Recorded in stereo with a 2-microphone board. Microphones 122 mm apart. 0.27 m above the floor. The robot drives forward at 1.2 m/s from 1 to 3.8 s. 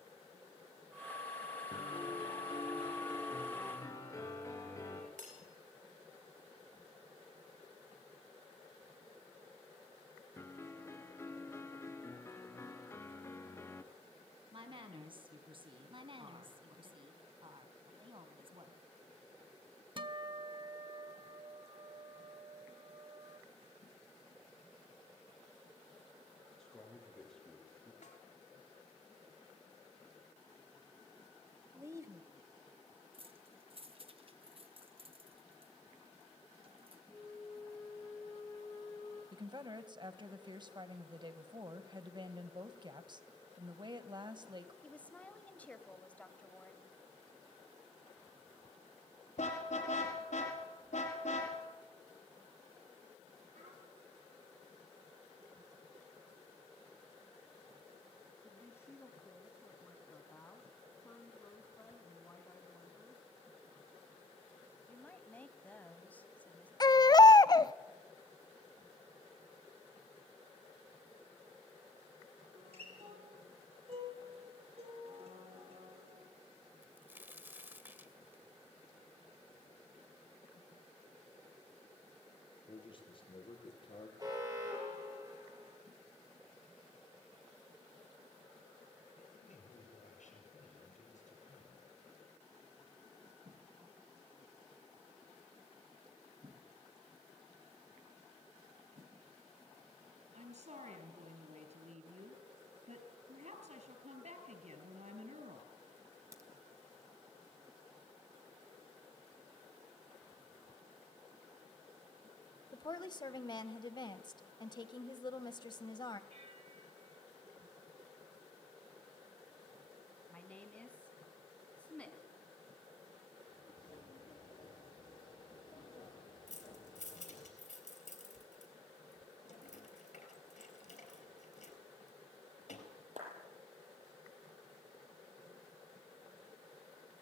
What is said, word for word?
My manners, you perceive. My manners, you perceive, are they always work. Leave me. The Confederates, after the fierce fighting of the day before, had abandoned both gaps, and the way at last lay... He was smiling and cheerful, was Doctor Ward. Did we see the clothes look like the bow? Turned rosebud and white-eyed wonders? You might make those, said Mister Does this never get tired? I'm sorry I'm going away to leave you, but perhaps I shall come back again when I'm an earl. The portly serving man had advanced, and taking his little mistress in his arms. My name is Smith.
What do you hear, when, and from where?
1.7 s a piano: 45° left (ahead or behind), 3.5 m; by 5.0 s 25° left (ahead or behind), 5.5 m
5.2 s breaking glass: 85° right, 5 m
10.4 s a piano: 20° left (ahead or behind), 0.8 m
14.5 s a woman speaking: 40° right (ahead or behind), 3 m
15.9 s a woman speaking: 45° right (ahead or behind), 2 m
20.0 s a guitar: 45° right (ahead or behind), 0.6 m
26.6 s a man speaking: 5° left (ahead or behind), 5 m
28.0 s a snare drum: 75° left (ahead or behind), 3.5 m
31.7 s a woman speaking: 25° right (ahead or behind), 1.1 m
33.1 s keys jangling: 50° right (ahead or behind), 1.5 m
37.1 s a flute: 15° left (ahead or behind), 7 m
39.3 s a woman speaking: 35° right (ahead or behind), 1.5 m
44.8 s a woman speaking: 10° left (ahead or behind), 1.6 m
49.4 s a car horn: 75° left (ahead or behind), 4.5 m
53.5 s a child speaking: 85° right, 5.5 m
58.4 s a woman speaking: 20° left (ahead or behind), 2 m
64.9 s a woman speaking: 15° left (ahead or behind), 1.4 m
66.8 s a baby crying: 35° left (ahead or behind), 0.6 m
72.5 s a guitar: 55° right (ahead or behind), 6.5 m
76.8 s a crack: 15° right (ahead or behind), 1.2 m
82.7 s a man speaking: 45° left (ahead or behind), 6.5 m
84.2 s an alarm: 30° right (ahead or behind), 6.5 m
89.2 s a man speaking: 80° left, 7 m
93.5 s a whoosh: 40° right (ahead or behind), 9 m
100.3 s a woman speaking: 70° right (ahead or behind), 4 m
106.3 s a crack: 25° right (ahead or behind), 2 m
112.7 s a woman speaking: 35° left (ahead or behind), 1.3 m
116.3 s a bell: 65° right (ahead or behind), 2.5 m
120.3 s a woman speaking: 10° left (ahead or behind), 2 m
123.5 s footsteps: 40° left (ahead or behind), 9 m; by 127.5 s 35° left (ahead or behind), 6 m
126.5 s keys jangling: 80° left, 4 m
133.2 s a clap: 75° right (ahead or behind), 7 m